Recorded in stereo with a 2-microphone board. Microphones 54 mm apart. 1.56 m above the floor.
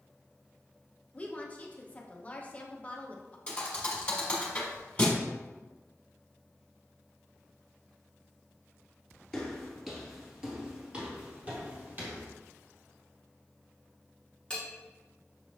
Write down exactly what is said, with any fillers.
We want you to accept a large sample bottle with...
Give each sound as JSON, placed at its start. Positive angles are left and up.
{"t": 1.1, "sound": "a woman speaking", "side_deg": 30, "distance_m": 0.8}
{"t": 3.5, "sound": "a thud", "side_deg": 20, "distance_m": 1.5}
{"t": 9.3, "sound": "footsteps", "side_deg": 10, "distance_m": 1.7}
{"t": 14.5, "sound": "a bell", "side_deg": 20, "distance_m": 0.8}